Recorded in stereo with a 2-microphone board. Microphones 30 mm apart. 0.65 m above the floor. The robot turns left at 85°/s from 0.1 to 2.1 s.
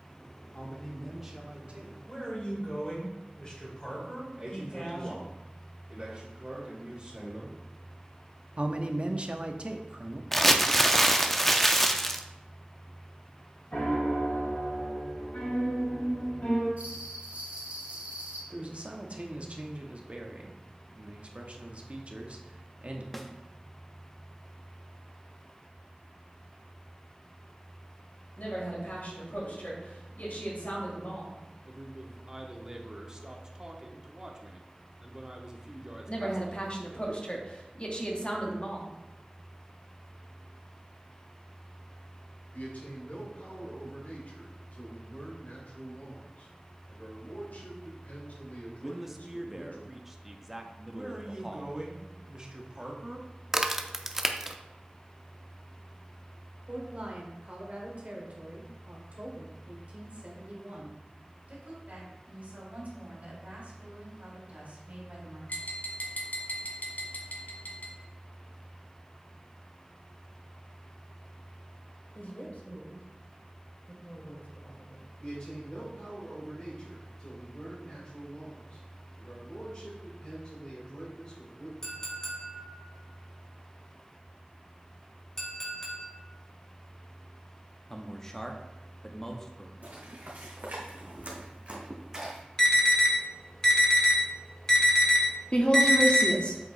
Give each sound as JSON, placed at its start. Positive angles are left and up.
{"t": 0.5, "sound": "a man speaking", "azimuth_deg": 45, "distance_m": 1.3}
{"t": 2.1, "sound": "a man speaking", "side_deg": 35, "distance_m": 2.0}
{"t": 4.3, "sound": "a man speaking", "side_deg": -35, "distance_m": 3.0}
{"t": 8.6, "sound": "a man speaking", "side_deg": -40, "distance_m": 0.6}
{"t": 10.3, "sound": "crumpling", "side_deg": 10, "distance_m": 0.5}
{"t": 13.7, "sound": "a piano", "side_deg": 55, "distance_m": 3.0}
{"t": 16.8, "sound": "a bell", "side_deg": -55, "distance_m": 3.0}
{"t": 18.5, "sound": "a man speaking", "side_deg": -45, "distance_m": 0.9}
{"t": 23.1, "sound": "a snare drum", "side_deg": 5, "distance_m": 0.6}
{"t": 28.4, "sound": "a woman speaking", "side_deg": 75, "distance_m": 3.0}
{"t": 31.6, "sound": "a man speaking", "side_deg": -25, "distance_m": 1.0}
{"t": 36.1, "sound": "a woman speaking", "side_deg": 35, "distance_m": 1.2}
{"t": 42.5, "sound": "a man speaking", "side_deg": 65, "distance_m": 2.5}
{"t": 48.8, "sound": "a man speaking", "side_deg": -5, "distance_m": 0.5}
{"t": 50.9, "sound": "a man speaking", "side_deg": -25, "distance_m": 1.1}
{"t": 53.5, "sound": "a crack", "side_deg": -15, "distance_m": 0.5}
{"t": 56.7, "sound": "a woman speaking", "side_deg": -50, "distance_m": 1.8}
{"t": 61.5, "sound": "a woman speaking", "side_deg": -60, "distance_m": 3.5}
{"t": 65.5, "sound": "tapping", "side_deg": 70, "distance_m": 1.5}
{"t": 72.2, "sound": "a woman speaking", "side_deg": 65, "distance_m": 2.5}
{"t": 75.2, "sound": "a man speaking", "side_deg": 45, "distance_m": 2.5}
{"t": 81.8, "sound": "a clink", "side_deg": 20, "distance_m": 1.6}
{"t": 87.9, "sound": "a man speaking", "side_deg": 15, "distance_m": 0.7}
{"t": 89.8, "sound": "footsteps", "side_deg": -65, "distance_m": 3.0}
{"t": 92.6, "sound": "an alarm", "side_deg": 20, "distance_m": 1.8}
{"t": 95.5, "sound": "a woman speaking", "side_deg": 40, "distance_m": 1.1}